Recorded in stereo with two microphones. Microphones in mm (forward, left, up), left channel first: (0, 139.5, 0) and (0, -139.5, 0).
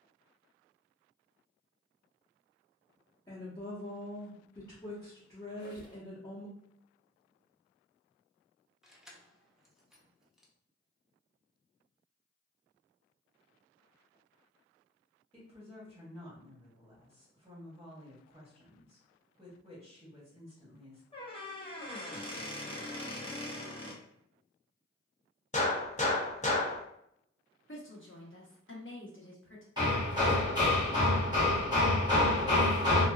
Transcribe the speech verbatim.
And above all, betwixt dread and an almost it preserved her not, nevertheless, from a volley of questions, with which she was instantly Bristol joined us, amazed at his perturbation.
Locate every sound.
3.3 s a woman speaking: 15° left (ahead or behind), 1.1 m
5.5 s a squeak: 55° right (ahead or behind), 1.9 m
8.8 s keys jangling: centre (ahead or behind), 0.6 m
15.3 s a woman speaking: 20° right (ahead or behind), 1.6 m
21.1 s a squeak: 20° left (ahead or behind), 0.8 m
25.5 s a gunshot: 25° left (ahead or behind), 0.7 m
27.7 s a woman speaking: 45° left (ahead or behind), 1.0 m
29.8 s hammering: 15° right (ahead or behind), 1.4 m